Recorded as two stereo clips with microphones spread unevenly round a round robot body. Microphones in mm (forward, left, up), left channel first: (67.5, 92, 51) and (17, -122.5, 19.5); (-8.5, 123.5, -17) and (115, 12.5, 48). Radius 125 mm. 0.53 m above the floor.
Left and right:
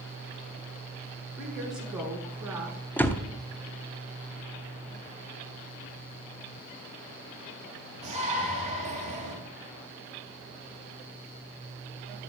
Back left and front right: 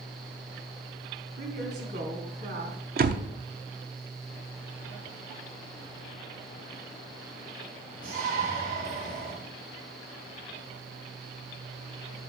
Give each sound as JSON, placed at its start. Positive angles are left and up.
{"t": 1.4, "sound": "a woman speaking", "azimuth_deg": -15, "distance_m": 4.5}
{"t": 3.0, "sound": "a door slam", "azimuth_deg": -10, "distance_m": 0.9}
{"t": 8.0, "sound": "a shout", "azimuth_deg": -45, "distance_m": 5.5}